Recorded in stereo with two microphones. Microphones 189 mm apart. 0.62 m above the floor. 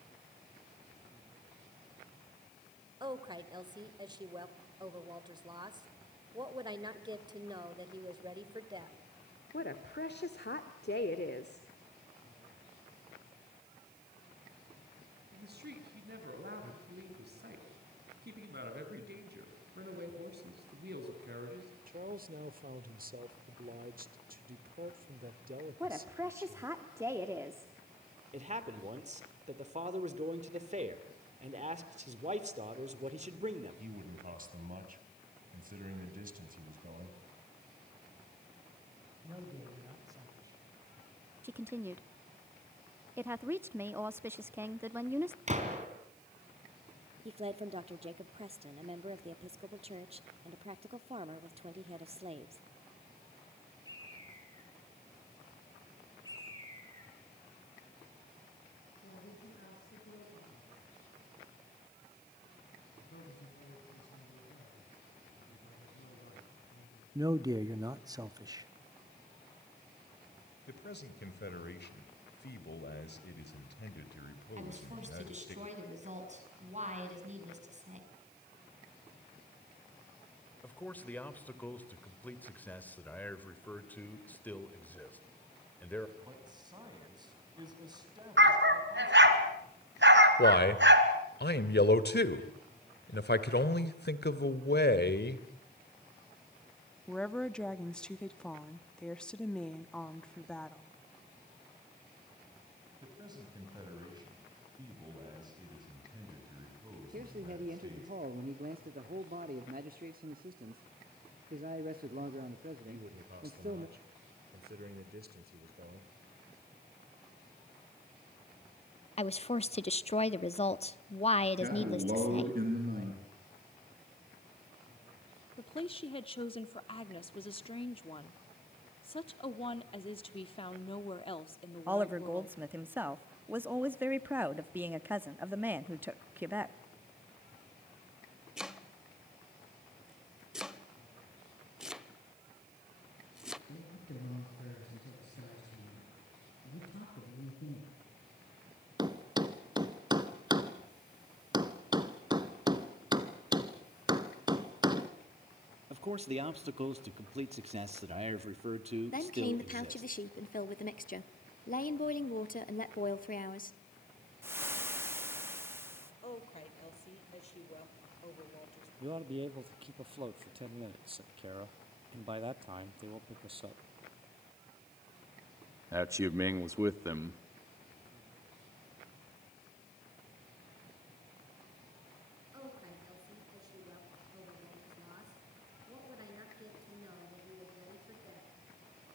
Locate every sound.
3.0 s a woman speaking: 25° right (ahead or behind), 2.5 m
9.5 s a woman speaking: 70° left (ahead or behind), 1.5 m
15.3 s a woman speaking: 65° right (ahead or behind), 5.5 m
21.9 s a man speaking: 50° right (ahead or behind), 1.5 m
25.8 s a woman speaking: 15° right (ahead or behind), 1.6 m
28.3 s a man speaking: 40° right (ahead or behind), 2.5 m
33.8 s a man speaking: 50° right (ahead or behind), 4 m
39.2 s a man speaking: 20° right (ahead or behind), 5 m
41.4 s a woman speaking: 10° right (ahead or behind), 0.6 m
45.5 s a gunshot: 40° right (ahead or behind), 3.5 m
47.2 s a woman speaking: 35° right (ahead or behind), 1.2 m
53.9 s a bird: 20° left (ahead or behind), 3.5 m
59.0 s a woman speaking: 70° left (ahead or behind), 7.5 m
63.0 s a man speaking: 80° left, 5.5 m
67.2 s a man speaking: 20° right (ahead or behind), 0.8 m
70.7 s a man speaking: 70° left (ahead or behind), 2.5 m
74.6 s a woman speaking: 40° right (ahead or behind), 7 m
80.6 s a man speaking: 10° left (ahead or behind), 2.5 m
86.2 s a man speaking: 25° right (ahead or behind), 4.5 m
88.4 s a dog barking: 80° right, 2 m
90.4 s a man speaking: 65° left (ahead or behind), 2 m
97.1 s a woman speaking: 5° left (ahead or behind), 1.2 m
103.0 s a man speaking: 25° right (ahead or behind), 5 m
107.1 s a man speaking: 55° right (ahead or behind), 1.2 m
112.9 s a man speaking: 60° right (ahead or behind), 1.7 m
119.2 s a woman speaking: 35° left (ahead or behind), 0.8 m
121.6 s a man speaking: 55° right (ahead or behind), 9 m
125.6 s a woman speaking: 30° left (ahead or behind), 1.3 m
131.9 s a woman speaking: 10° right (ahead or behind), 0.8 m
138.6 s chopping: 5° right (ahead or behind), 1.1 m
143.7 s a man speaking: 70° left (ahead or behind), 7 m
149.0 s a thud: 25° right (ahead or behind), 1.1 m
155.9 s a man speaking: 35° right (ahead or behind), 1.3 m
159.1 s a woman speaking: 50° left (ahead or behind), 1.1 m
164.4 s frying: 10° right (ahead or behind), 0.6 m
166.2 s a woman speaking: 35° left (ahead or behind), 2.5 m
169.0 s a man speaking: 30° right (ahead or behind), 0.9 m
175.9 s a man speaking: 15° right (ahead or behind), 0.8 m
182.5 s a woman speaking: 20° right (ahead or behind), 7.5 m